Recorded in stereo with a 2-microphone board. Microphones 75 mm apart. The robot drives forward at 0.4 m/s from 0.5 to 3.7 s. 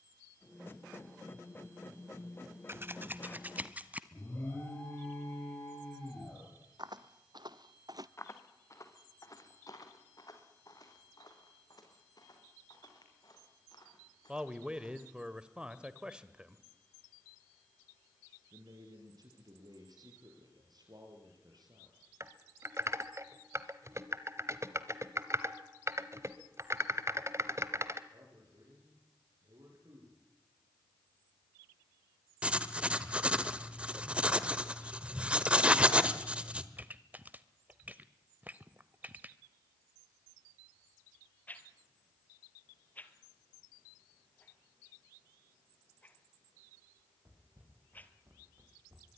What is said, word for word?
While we waited for a response, I questioned him. The maiden took it away secretly and swallowed it herself. Probably they were two.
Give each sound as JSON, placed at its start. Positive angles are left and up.
{"t": 2.7, "sound": "scissors", "side_deg": -35, "distance_m": 0.6}
{"t": 4.1, "sound": "an alarm", "side_deg": 30, "distance_m": 8.5}
{"t": 6.8, "sound": "footsteps", "side_deg": -70, "distance_m": 1.2}
{"t": 8.2, "sound": "footsteps", "side_deg": 40, "distance_m": 2.0}
{"t": 14.3, "sound": "a man speaking", "side_deg": -10, "distance_m": 1.3}
{"t": 18.5, "sound": "a man speaking", "side_deg": -60, "distance_m": 6.5}
{"t": 22.2, "sound": "typing on a keyboard", "side_deg": -40, "distance_m": 1.2}
{"t": 28.1, "sound": "a man speaking", "side_deg": -65, "distance_m": 10.0}
{"t": 32.4, "sound": "writing", "side_deg": -15, "distance_m": 1.1}
{"t": 36.8, "sound": "a pop", "side_deg": -20, "distance_m": 0.8}
{"t": 41.5, "sound": "a whoosh", "side_deg": 20, "distance_m": 1.4}
{"t": 47.2, "sound": "footsteps", "side_deg": -35, "distance_m": 7.5}